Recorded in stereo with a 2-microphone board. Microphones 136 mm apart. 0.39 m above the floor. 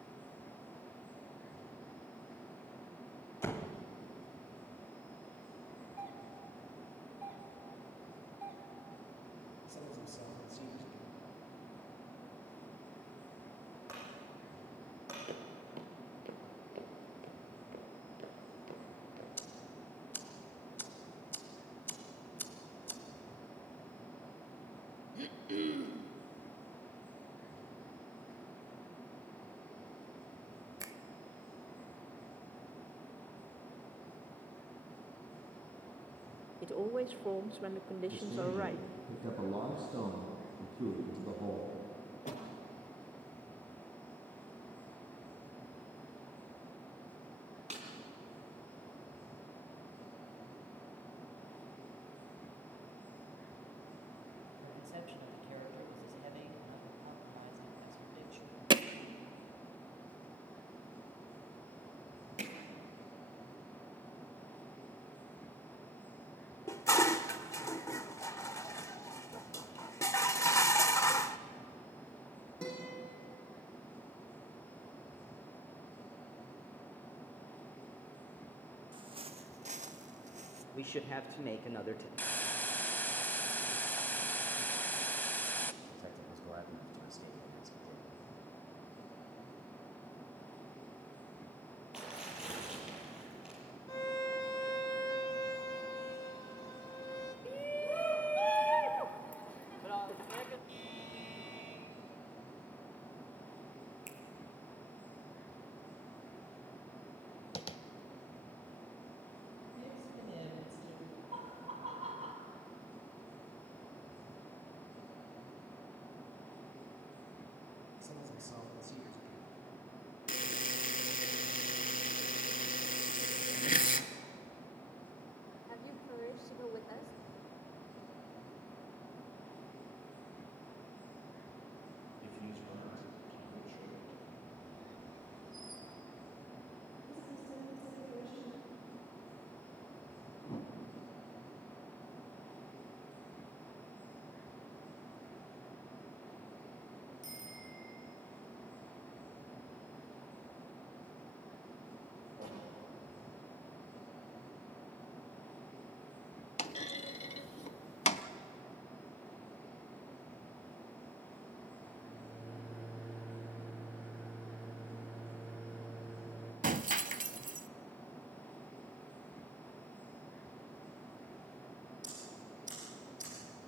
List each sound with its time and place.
3.4 s a door slam: 20° left (ahead or behind), 1.3 m
6.0 s a doorbell: 15° right (ahead or behind), 1.8 m
9.7 s a man speaking: 50° left (ahead or behind), 3 m
13.9 s a clunk: 20° right (ahead or behind), 9 m
15.3 s footsteps: 80° right, 1.9 m; by 19.3 s 85° right, 4 m
19.4 s ticking: 15° left (ahead or behind), 1.4 m
25.1 s throat clearing: 80° right, 1.2 m
30.8 s a finger snap: 25° right (ahead or behind), 0.9 m
36.6 s a woman speaking: 10° right (ahead or behind), 0.8 m
38.1 s a man speaking: 35° right (ahead or behind), 3 m
42.2 s a door slam: 60° left (ahead or behind), 3.5 m
47.7 s a snare drum: 55° right (ahead or behind), 4 m
54.6 s a man speaking: 60° right (ahead or behind), 2.5 m
58.7 s hammering: 35° right (ahead or behind), 0.7 m
62.4 s hammering: 60° right (ahead or behind), 2.5 m
66.7 s dishes clattering: 20° left (ahead or behind), 0.7 m
72.6 s a guitar: 10° left (ahead or behind), 7.5 m
78.9 s footsteps: 35° right (ahead or behind), 1.0 m; by 80.7 s 55° right (ahead or behind), 0.9 m
80.8 s a man speaking: 20° left (ahead or behind), 0.8 m
82.2 s a hiss: 15° left (ahead or behind), 0.8 m
85.8 s a man speaking: 25° right (ahead or behind), 2.5 m
91.9 s tearing paper: 5° right (ahead or behind), 6 m
93.9 s a violin: 25° left (ahead or behind), 1.8 m
97.5 s a shout: 10° left (ahead or behind), 0.8 m
100.7 s a buzzer: 60° right (ahead or behind), 4 m
104.1 s a finger snap: 65° left (ahead or behind), 3 m
107.5 s tapping: 45° left (ahead or behind), 0.9 m
109.8 s a woman speaking: 55° right (ahead or behind), 3 m
111.3 s laughter: 55° right (ahead or behind), 2.5 m
118.0 s a man speaking: 20° right (ahead or behind), 2.5 m
120.3 s a buzzer: 80° left, 0.9 m
125.7 s a woman speaking: 25° left (ahead or behind), 1.5 m
132.2 s a man speaking: 55° right (ahead or behind), 8.5 m
134.5 s a squeak: 30° right (ahead or behind), 2 m
137.1 s a woman speaking: 5° left (ahead or behind), 8 m
140.4 s a whoosh: 30° left (ahead or behind), 2.5 m
147.2 s a bicycle bell: 65° right (ahead or behind), 7.5 m
152.4 s a door slam: 85° right, 10 m
156.6 s a clunk: 50° left (ahead or behind), 0.7 m
161.8 s a microwave: 15° right (ahead or behind), 1.4 m
166.6 s breaking glass: 75° right (ahead or behind), 0.7 m
172.0 s ticking: 65° right (ahead or behind), 7 m